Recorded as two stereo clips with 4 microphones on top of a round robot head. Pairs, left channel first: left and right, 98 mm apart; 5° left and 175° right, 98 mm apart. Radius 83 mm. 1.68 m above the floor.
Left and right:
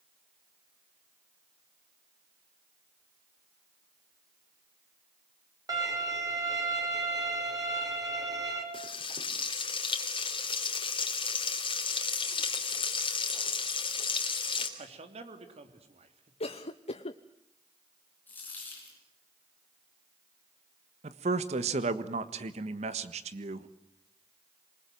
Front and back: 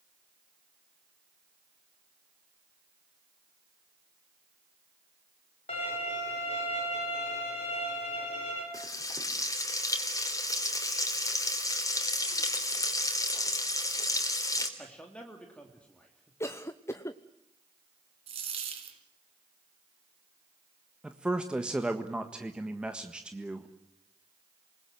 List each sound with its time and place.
5.7 s a violin: 40° right, 6.5 m
8.7 s frying: 60° left, 3.5 m
14.8 s a man speaking: 75° right, 3 m
16.4 s a cough: 70° left, 1.0 m
18.3 s a dropped coin: 170° left, 4 m
21.0 s a man speaking: 90° right, 1.5 m